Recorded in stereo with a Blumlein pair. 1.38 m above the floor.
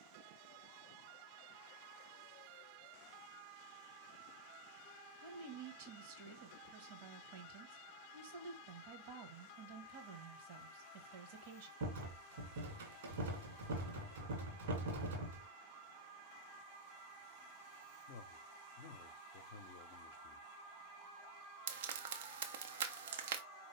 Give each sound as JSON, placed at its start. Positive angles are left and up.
{"t": 5.2, "sound": "a woman speaking", "azimuth_deg": -50, "distance_m": 1.3}
{"t": 11.8, "sound": "a rattle", "azimuth_deg": -60, "distance_m": 1.9}
{"t": 18.1, "sound": "a man speaking", "azimuth_deg": 50, "distance_m": 0.7}
{"t": 21.7, "sound": "frying", "azimuth_deg": -60, "distance_m": 0.6}